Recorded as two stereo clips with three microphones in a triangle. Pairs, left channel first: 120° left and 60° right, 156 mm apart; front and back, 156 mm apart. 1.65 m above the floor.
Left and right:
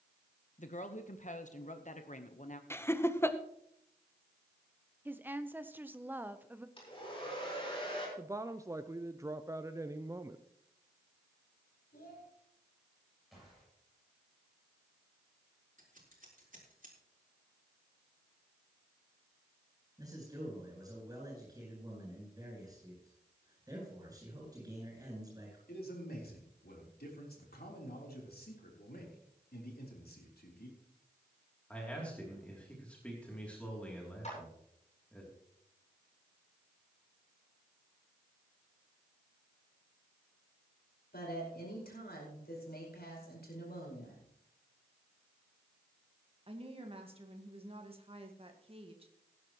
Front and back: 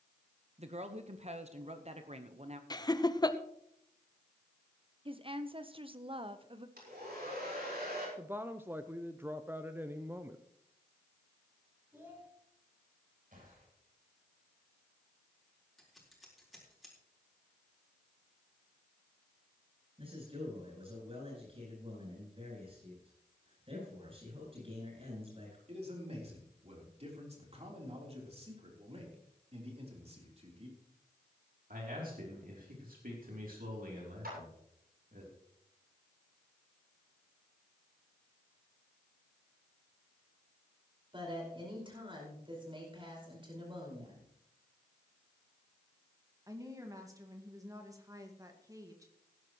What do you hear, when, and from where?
0.6 s a woman speaking: 145° left, 1.0 m
2.7 s laughter: 55° left, 0.8 m
5.0 s a woman speaking: 135° right, 0.8 m
6.8 s a hair dryer: 175° left, 4.5 m
8.2 s a woman speaking: 115° right, 0.5 m
11.9 s a child speaking: 105° left, 4.5 m
13.3 s a gunshot: 150° right, 9 m
15.8 s scissors: 90° right, 4 m
20.0 s a man speaking: 125° right, 9 m
25.7 s a man speaking: 130° left, 3.5 m
31.7 s a man speaking: 160° right, 3 m
34.2 s a clap: 165° left, 9 m
41.1 s a woman speaking: 120° left, 5.5 m
46.5 s a woman speaking: 110° right, 1.6 m